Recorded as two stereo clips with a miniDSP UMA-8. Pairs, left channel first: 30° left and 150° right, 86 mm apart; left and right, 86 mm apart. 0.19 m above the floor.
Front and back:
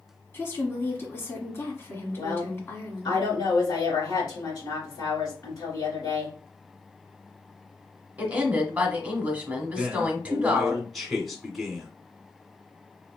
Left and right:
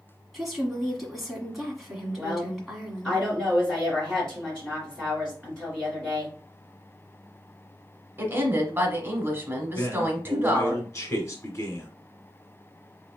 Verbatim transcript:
Tristram believed it was certain death for him to well, return to Ireland. I don't know as I ever had too much in office hours until the other day. It ended by the Englishman bestowing two dollars. The wild chase began.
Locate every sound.
0.3 s a woman speaking: 5° right, 1.4 m
2.2 s a woman speaking: 5° left, 2 m
8.2 s a woman speaking: 100° right, 1.2 m
9.8 s a man speaking: 120° left, 1.5 m